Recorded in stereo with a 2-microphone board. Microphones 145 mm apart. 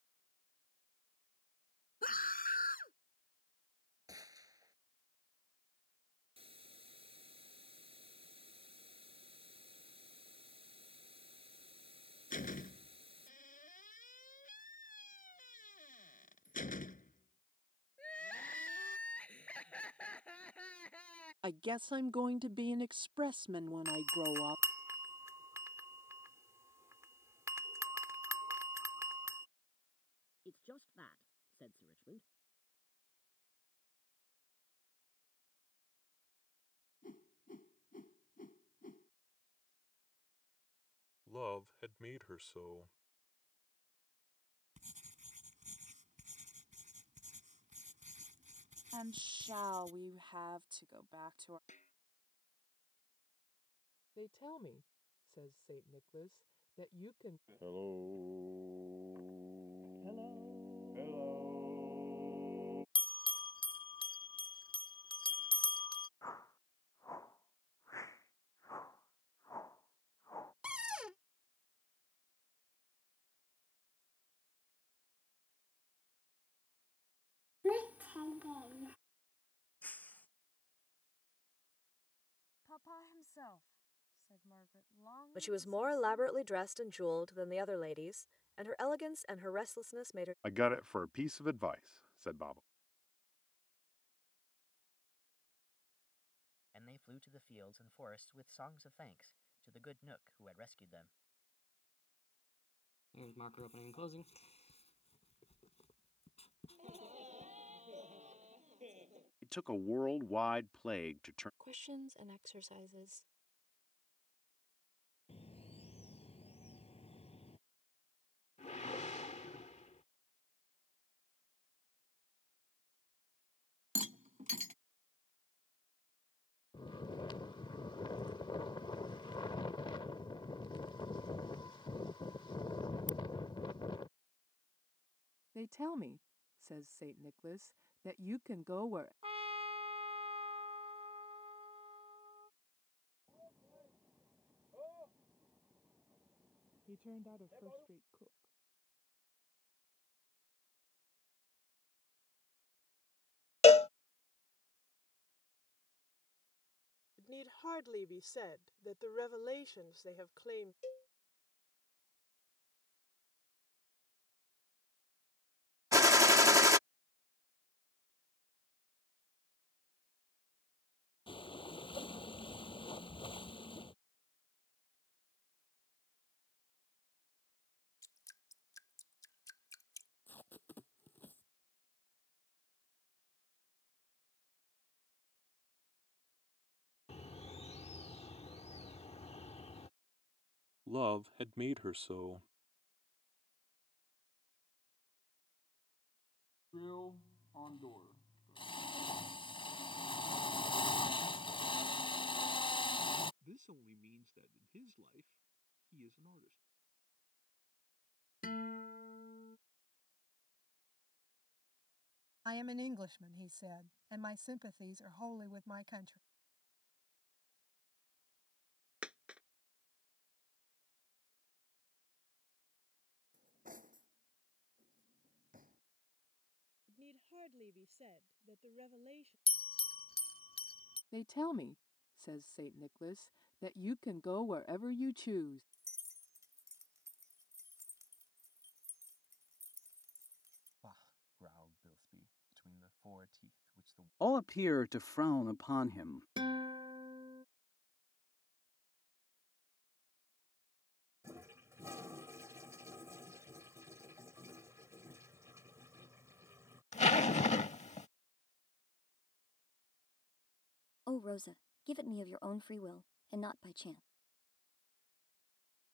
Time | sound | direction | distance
2.0 | a scream | 75° left (ahead or behind) | ?
4.1 | a gunshot | 25° right (ahead or behind) | ?
6.4 | a hiss | 40° right (ahead or behind) | ?
12.3 | a door slam | 70° left (ahead or behind) | ?
18.0 | crying | 10° left (ahead or behind) | ?
21.4 | a woman speaking | 35° right (ahead or behind) | ?
23.9 | a doorbell | 20° right (ahead or behind) | ?
30.4 | a man speaking | 10° left (ahead or behind) | ?
37.0 | a whoosh | 70° left (ahead or behind) | ?
41.3 | a man speaking | centre (ahead or behind) | ?
44.8 | writing | 60° right (ahead or behind) | ?
48.9 | a woman speaking | 30° right (ahead or behind) | ?
51.7 | a snare drum | 60° left (ahead or behind) | ?
54.2 | a woman speaking | 40° left (ahead or behind) | ?
57.5 | singing | 15° right (ahead or behind) | ?
63.0 | a bell | 35° left (ahead or behind) | ?
66.2 | a whoosh | 20° left (ahead or behind) | ?
70.6 | a cupboard door | 5° right (ahead or behind) | ?
77.6 | a child speaking | 10° right (ahead or behind) | ?
79.8 | breaking glass | 10° left (ahead or behind) | ?
82.7 | a woman speaking | 20° left (ahead or behind) | ?
85.3 | a woman speaking | centre (ahead or behind) | ?
90.4 | a man speaking | 5° right (ahead or behind) | ?
96.7 | a man speaking | 10° left (ahead or behind) | ?
103.1 | writing | 45° left (ahead or behind) | ?
106.7 | laughter | 55° right (ahead or behind) | ?
109.4 | a man speaking | 5° left (ahead or behind) | ?
111.6 | a woman speaking | 60° right (ahead or behind) | ?
115.3 | a bird | 45° left (ahead or behind) | ?
118.6 | a whoosh | 55° left (ahead or behind) | ?
124.0 | a rattle | 65° right (ahead or behind) | ?
126.7 | snoring | 35° left (ahead or behind) | ?
133.1 | a ringtone | 60° left (ahead or behind) | ?
135.6 | a woman speaking | 20° right (ahead or behind) | ?
139.2 | a trumpet | 45° right (ahead or behind) | ?
143.3 | a shout | 15° right (ahead or behind) | ?
146.9 | a woman speaking | 10° right (ahead or behind) | ?
153.6 | a cowbell | 45° left (ahead or behind) | ?
157.2 | a woman speaking | 25° left (ahead or behind) | ?
160.8 | a cowbell | 50° left (ahead or behind) | ?
165.9 | a gunshot | 20° right (ahead or behind) | ?
171.3 | breathing | 35° left (ahead or behind) | ?
178.0 | dripping | 25° left (ahead or behind) | ?
180.3 | tape being pulled | 15° left (ahead or behind) | ?
187.1 | a bird | 45° left (ahead or behind) | ?
190.9 | a man speaking | 40° right (ahead or behind) | ?
196.7 | a drill | 35° left (ahead or behind) | ?
203.4 | a man speaking | 60° right (ahead or behind) | ?
208.4 | a guitar | 80° left | ?
212.4 | a woman speaking | 30° right (ahead or behind) | ?
219.0 | a dropped coin | 10° right (ahead or behind) | ?
223.3 | cutlery clinking | 70° right (ahead or behind) | ?
226.9 | a woman speaking | 45° right (ahead or behind) | ?
229.5 | a bell | 40° left (ahead or behind) | ?
231.1 | a woman speaking | 30° left (ahead or behind) | ?
235.7 | keys jangling | 20° right (ahead or behind) | ?
240.8 | a man speaking | 30° right (ahead or behind) | ?
244.2 | a man speaking | 25° left (ahead or behind) | ?
246.4 | a guitar | 35° right (ahead or behind) | ?
251.2 | a toilet flushing | 20° right (ahead or behind) | ?
256.9 | a zipper | 50° left (ahead or behind) | ?
261.1 | a woman speaking | 30° left (ahead or behind) | ?